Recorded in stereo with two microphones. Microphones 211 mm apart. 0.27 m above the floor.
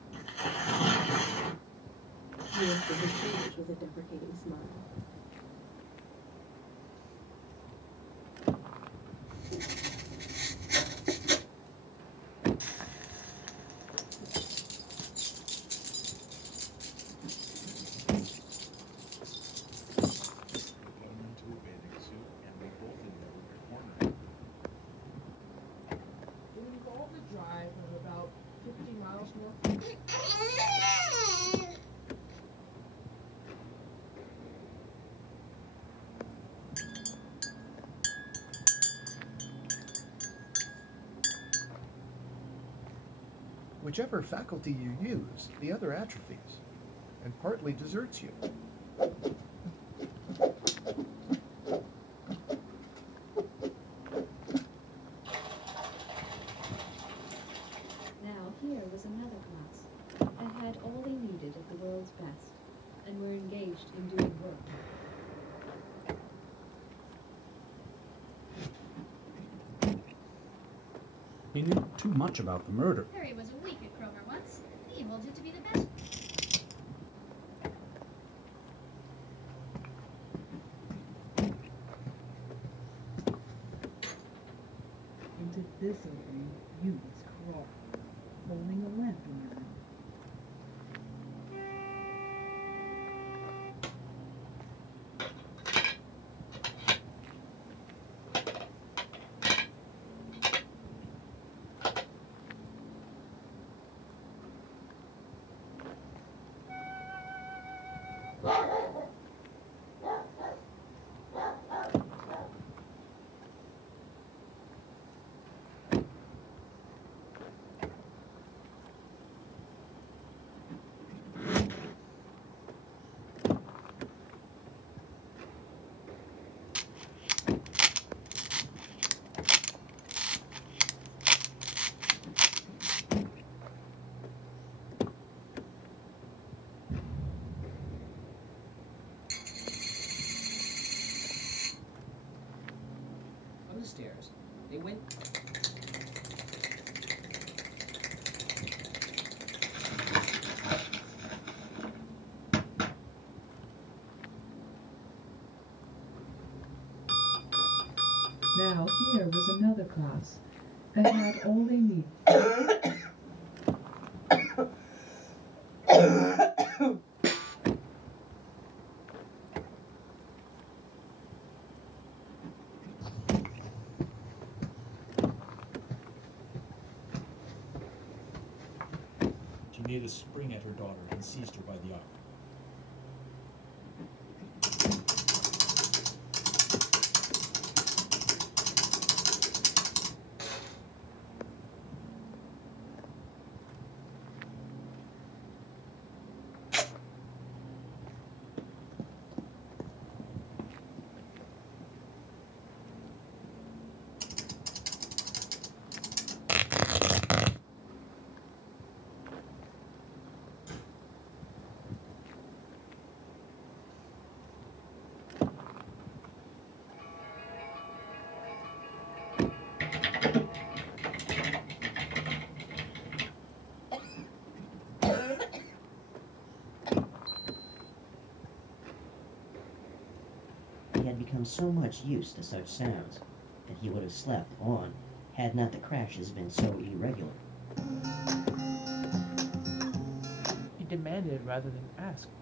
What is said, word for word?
He lifted his fingers with a deprecating smile. Whichever faculty you use, the other atrophies, and partly deserts you. Now here was another class that had all they needed of the world's best, and were engaged in doing work. He knew too much about the murder. Harry was a week at Kroger once. He holds it to be the best. Into this opening, you must crawl, holding a lamp in your hand. Stairs. They went. Now here was another class that had all they needed. She made a spring at her daughter and seized her by the arm. He had become so much used to such sounds that he would have slept on had not the crashes been so irregular. He demanded rather than asked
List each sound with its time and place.
0.1 s tearing paper: 30° left (ahead or behind), 3 m
2.5 s a woman speaking: 50° left (ahead or behind), 6 m
9.3 s writing: 55° right (ahead or behind), 2 m
12.6 s frying: 10° right (ahead or behind), 1.2 m
14.1 s keys jangling: 60° left (ahead or behind), 3 m
20.8 s a man speaking: 50° left (ahead or behind), 1.9 m
26.5 s a woman speaking: 50° left (ahead or behind), 3 m
29.8 s a baby crying: 65° left (ahead or behind), 2 m
36.8 s a clink: 5° left (ahead or behind), 1.1 m
41.8 s a cupboard door: 20° right (ahead or behind), 1.0 m
43.8 s a man speaking: 10° right (ahead or behind), 0.9 m
48.4 s a whoosh: 20° left (ahead or behind), 1.1 m
55.2 s a splash: 25° right (ahead or behind), 1.5 m
58.2 s a woman speaking: 30° left (ahead or behind), 4 m
64.7 s an explosion: 60° left (ahead or behind), 4.5 m
68.5 s a whoosh: 65° left (ahead or behind), 5.5 m
71.5 s a man speaking: 20° right (ahead or behind), 1.0 m
73.1 s a woman speaking: 60° left (ahead or behind), 3 m
76.0 s scissors: 35° left (ahead or behind), 1.1 m
79.4 s footsteps: 5° right (ahead or behind), 1.7 m; by 83.9 s 75° left (ahead or behind), 2 m
84.0 s a squeak: 25° left (ahead or behind), 2.5 m
85.4 s a woman speaking: 65° right (ahead or behind), 2 m
91.5 s a flute: 40° left (ahead or behind), 0.9 m
93.8 s a pop: 30° left (ahead or behind), 4 m
95.2 s a dropped coin: 20° left (ahead or behind), 3.5 m
106.7 s a flute: 5° right (ahead or behind), 0.9 m
108.4 s a dog barking: 30° left (ahead or behind), 3.5 m
114.8 s a cupboard door: 60° left (ahead or behind), 3 m
121.3 s a whoosh: 10° left (ahead or behind), 1.2 m
126.8 s a camera shutter: 5° right (ahead or behind), 0.6 m
136.9 s a thud: 80° right, 2.5 m
139.3 s a dropped coin: 55° right (ahead or behind), 1.6 m
143.7 s a man speaking: 60° right (ahead or behind), 3 m
145.1 s a finger snap: 30° left (ahead or behind), 4 m
149.6 s tapping: 75° left (ahead or behind), 3.5 m
155.8 s an alarm clock: 60° left (ahead or behind), 3.5 m
158.6 s a woman speaking: 65° left (ahead or behind), 4 m
161.0 s a cough: 15° left (ahead or behind), 1.2 m
167.2 s a snare drum: 70° right (ahead or behind), 1.2 m
173.0 s footsteps: 20° left (ahead or behind), 0.6 m; by 179.6 s 65° left (ahead or behind), 4.5 m
179.7 s a man speaking: 35° left (ahead or behind), 2 m
184.6 s typing on a keyboard: 35° left (ahead or behind), 2.5 m
190.4 s a gunshot: 55° left (ahead or behind), 3 m
196.7 s tearing paper: centre (ahead or behind), 1.1 m
198.6 s running footsteps: 75° right (ahead or behind), 0.7 m; by 204.0 s 50° left (ahead or behind), 4 m
204.2 s typing on a keyboard: 50° right (ahead or behind), 1.7 m
206.5 s tearing paper: 10° right (ahead or behind), 0.6 m
210.7 s a door slam: 70° left (ahead or behind), 4.5 m
216.9 s a bell: 50° left (ahead or behind), 4 m
219.8 s typing on a keyboard: 65° left (ahead or behind), 4.5 m
223.9 s a cough: 25° left (ahead or behind), 1.4 m
227.3 s a chime: 45° left (ahead or behind), 2.5 m
231.0 s a man speaking: 35° left (ahead or behind), 1.7 m
237.8 s a guitar: 15° right (ahead or behind), 0.8 m
240.8 s a woman speaking: 10° right (ahead or behind), 1.3 m